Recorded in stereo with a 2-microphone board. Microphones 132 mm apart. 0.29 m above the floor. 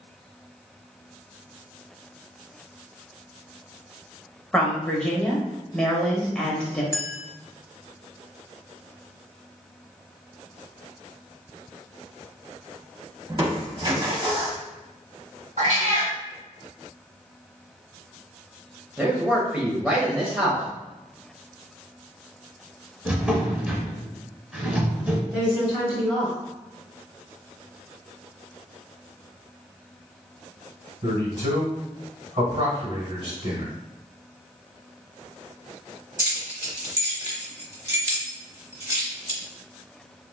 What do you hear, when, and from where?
4.5 s a woman speaking: 5° left (ahead or behind), 0.9 m
6.9 s a clink: 20° left (ahead or behind), 0.7 m
13.3 s crushing: 35° right (ahead or behind), 0.7 m
15.6 s a cat meowing: 65° right (ahead or behind), 1.4 m
19.0 s a man speaking: 10° right (ahead or behind), 1.0 m
23.1 s a drawer: 10° right (ahead or behind), 0.8 m
25.3 s a woman speaking: 10° right (ahead or behind), 1.8 m
31.0 s a man speaking: 40° right (ahead or behind), 1.5 m
36.2 s keys jangling: 25° right (ahead or behind), 0.8 m